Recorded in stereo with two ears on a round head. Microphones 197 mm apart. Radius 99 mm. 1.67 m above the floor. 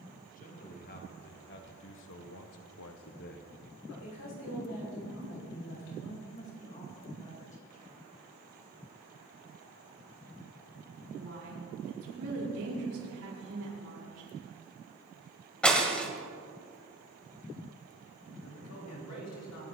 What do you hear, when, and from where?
0.3 s a man speaking: 40° left (ahead or behind), 3 m; by 3.5 s 35° left (ahead or behind), 1.1 m
3.9 s a woman speaking: 80° left, 6.5 m
6.2 s a woman speaking: 40° left (ahead or behind), 7.5 m
11.1 s a woman speaking: 70° right (ahead or behind), 7 m
15.6 s breaking glass: 5° left (ahead or behind), 1.9 m
18.4 s a man speaking: 90° left, 5 m